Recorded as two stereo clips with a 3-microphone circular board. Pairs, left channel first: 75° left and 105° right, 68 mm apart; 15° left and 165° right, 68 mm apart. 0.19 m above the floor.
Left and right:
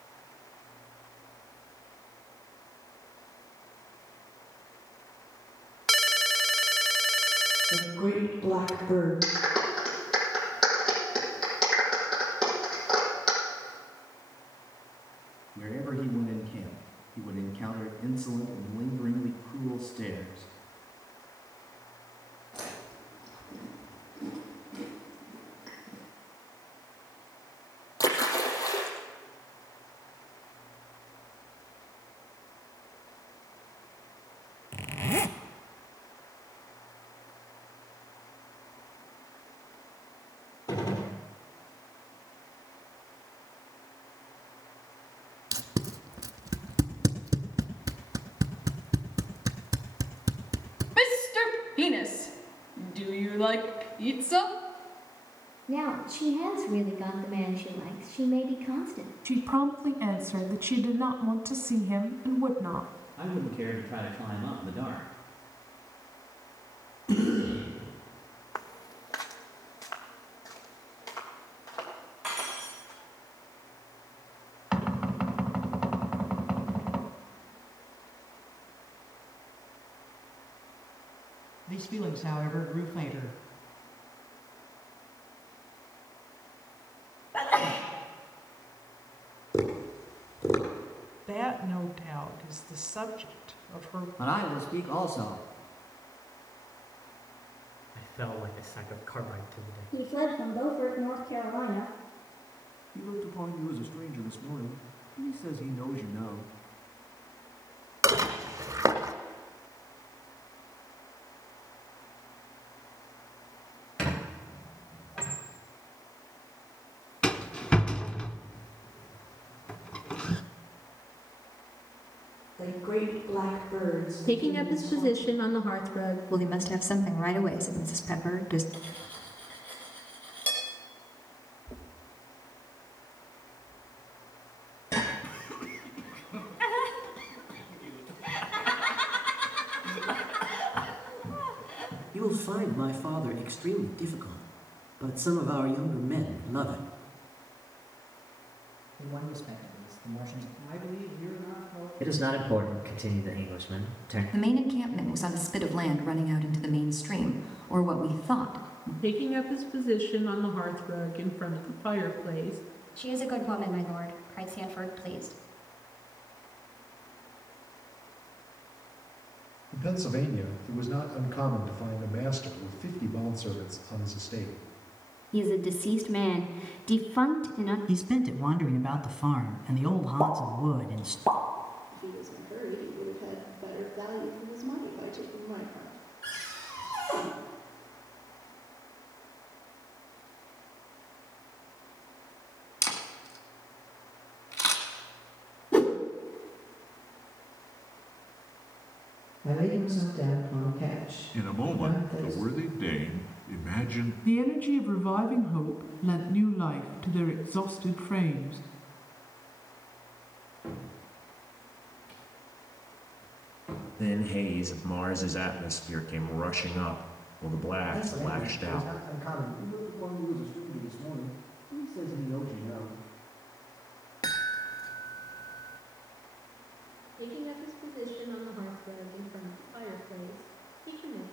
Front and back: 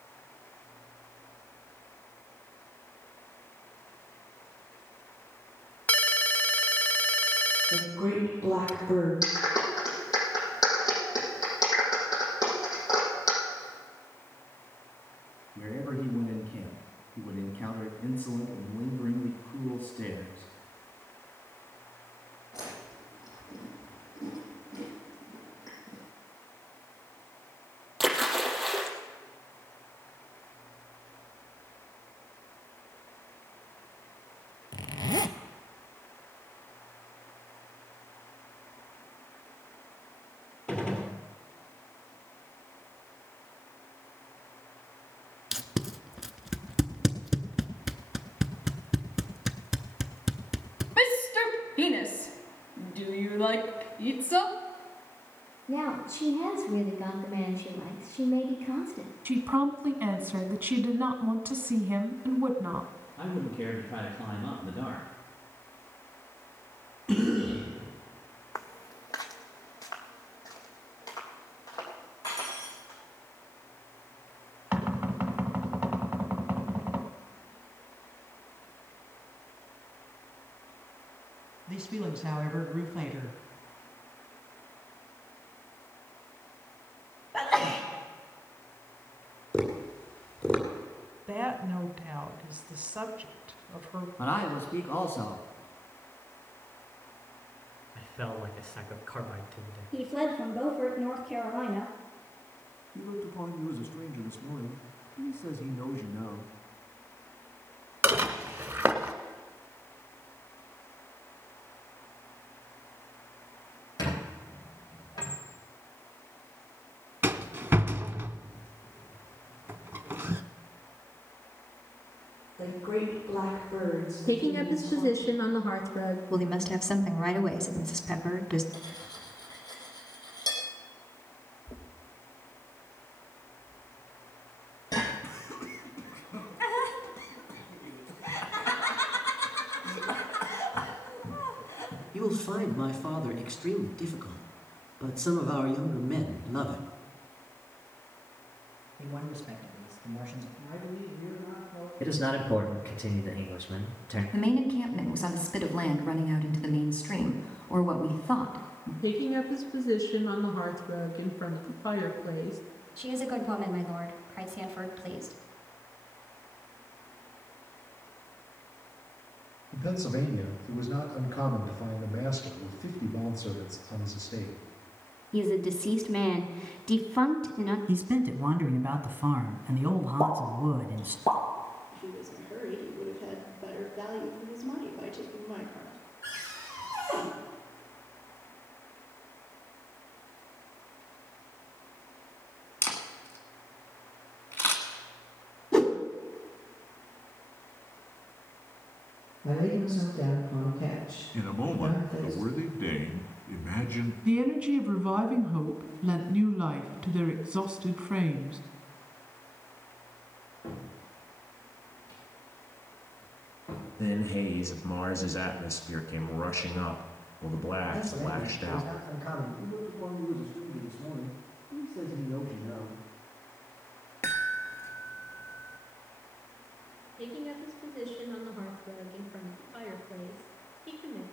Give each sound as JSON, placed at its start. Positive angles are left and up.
{"t": 5.9, "sound": "a ringtone", "azimuth_deg": -5, "distance_m": 0.5}
{"t": 7.7, "sound": "a woman speaking", "azimuth_deg": 50, "distance_m": 6.0}
{"t": 9.2, "sound": "a clap", "azimuth_deg": -10, "distance_m": 6.0}
{"t": 15.6, "sound": "a man speaking", "azimuth_deg": 10, "distance_m": 1.6}
{"t": 22.5, "sound": "chewing", "azimuth_deg": -10, "distance_m": 7.0}
{"t": 28.0, "sound": "a splash", "azimuth_deg": 105, "distance_m": 4.0}
{"t": 34.7, "sound": "a zipper", "azimuth_deg": 25, "distance_m": 0.6}
{"t": 40.7, "sound": "a gunshot", "azimuth_deg": 90, "distance_m": 1.7}
{"t": 45.5, "sound": "tape being pulled", "azimuth_deg": -80, "distance_m": 0.5}
{"t": 51.0, "sound": "a shout", "azimuth_deg": 20, "distance_m": 1.2}
{"t": 55.7, "sound": "a woman speaking", "azimuth_deg": -30, "distance_m": 4.5}
{"t": 59.2, "sound": "a woman speaking", "azimuth_deg": -125, "distance_m": 1.3}
{"t": 63.2, "sound": "a man speaking", "azimuth_deg": -25, "distance_m": 3.0}
{"t": 67.1, "sound": "a cough", "azimuth_deg": 90, "distance_m": 5.0}
{"t": 68.5, "sound": "footsteps", "azimuth_deg": 50, "distance_m": 0.6}
{"t": 72.2, "sound": "cutlery clinking", "azimuth_deg": -10, "distance_m": 9.0}
{"t": 74.7, "sound": "knocking", "azimuth_deg": -165, "distance_m": 1.1}
{"t": 81.7, "sound": "a man speaking", "azimuth_deg": 130, "distance_m": 1.5}
{"t": 87.3, "sound": "a sneeze", "azimuth_deg": 90, "distance_m": 1.6}
{"t": 89.5, "sound": "tapping", "azimuth_deg": 85, "distance_m": 2.0}
{"t": 91.3, "sound": "a woman speaking", "azimuth_deg": -160, "distance_m": 1.0}
{"t": 94.2, "sound": "a man speaking", "azimuth_deg": 50, "distance_m": 1.4}
{"t": 98.0, "sound": "a man speaking", "azimuth_deg": 90, "distance_m": 2.0}
{"t": 99.9, "sound": "a woman speaking", "azimuth_deg": 105, "distance_m": 4.0}
{"t": 103.0, "sound": "a man speaking", "azimuth_deg": 35, "distance_m": 1.4}
{"t": 108.0, "sound": "dishes clattering", "azimuth_deg": -110, "distance_m": 1.1}
{"t": 114.0, "sound": "a squeak", "azimuth_deg": -5, "distance_m": 4.5}
{"t": 117.2, "sound": "a rattle", "azimuth_deg": 145, "distance_m": 0.6}
{"t": 122.6, "sound": "a woman speaking", "azimuth_deg": 40, "distance_m": 8.5}
{"t": 124.3, "sound": "a woman speaking", "azimuth_deg": 50, "distance_m": 1.9}
{"t": 126.3, "sound": "a woman speaking", "azimuth_deg": 90, "distance_m": 1.4}
{"t": 128.7, "sound": "cutlery clinking", "azimuth_deg": 10, "distance_m": 3.0}
{"t": 131.7, "sound": "knocking", "azimuth_deg": 30, "distance_m": 2.5}
{"t": 135.2, "sound": "laughter", "azimuth_deg": 15, "distance_m": 1.4}
{"t": 142.1, "sound": "a man speaking", "azimuth_deg": -55, "distance_m": 2.0}
{"t": 149.0, "sound": "a man speaking", "azimuth_deg": -85, "distance_m": 3.0}
{"t": 150.6, "sound": "a man speaking", "azimuth_deg": -15, "distance_m": 2.5}
{"t": 152.0, "sound": "a man speaking", "azimuth_deg": -45, "distance_m": 2.5}
{"t": 154.3, "sound": "a woman speaking", "azimuth_deg": -10, "distance_m": 1.5}
{"t": 159.0, "sound": "a woman speaking", "azimuth_deg": 20, "distance_m": 2.5}
{"t": 163.0, "sound": "a woman speaking", "azimuth_deg": 110, "distance_m": 1.8}
{"t": 169.7, "sound": "a man speaking", "azimuth_deg": 40, "distance_m": 3.0}
{"t": 175.3, "sound": "a woman speaking", "azimuth_deg": 80, "distance_m": 1.1}
{"t": 177.9, "sound": "a man speaking", "azimuth_deg": -175, "distance_m": 1.2}
{"t": 180.2, "sound": "a pop", "azimuth_deg": -5, "distance_m": 4.0}
{"t": 181.9, "sound": "a woman speaking", "azimuth_deg": -70, "distance_m": 3.0}
{"t": 186.2, "sound": "a cupboard door", "azimuth_deg": 50, "distance_m": 7.0}
{"t": 192.8, "sound": "a camera shutter", "azimuth_deg": 55, "distance_m": 1.9}
{"t": 195.7, "sound": "a whoosh", "azimuth_deg": 80, "distance_m": 1.5}
{"t": 199.4, "sound": "a man speaking", "azimuth_deg": 10, "distance_m": 3.5}
{"t": 201.3, "sound": "a man speaking", "azimuth_deg": 35, "distance_m": 1.4}
{"t": 204.2, "sound": "a woman speaking", "azimuth_deg": 130, "distance_m": 1.5}
{"t": 210.6, "sound": "a cupboard door", "azimuth_deg": -15, "distance_m": 5.0}
{"t": 214.0, "sound": "a man speaking", "azimuth_deg": 40, "distance_m": 1.7}
{"t": 217.8, "sound": "a man speaking", "azimuth_deg": 15, "distance_m": 8.0}
{"t": 219.6, "sound": "a man speaking", "azimuth_deg": 60, "distance_m": 3.5}
{"t": 224.2, "sound": "a chime", "azimuth_deg": 65, "distance_m": 1.0}
{"t": 227.2, "sound": "a woman speaking", "azimuth_deg": -70, "distance_m": 3.0}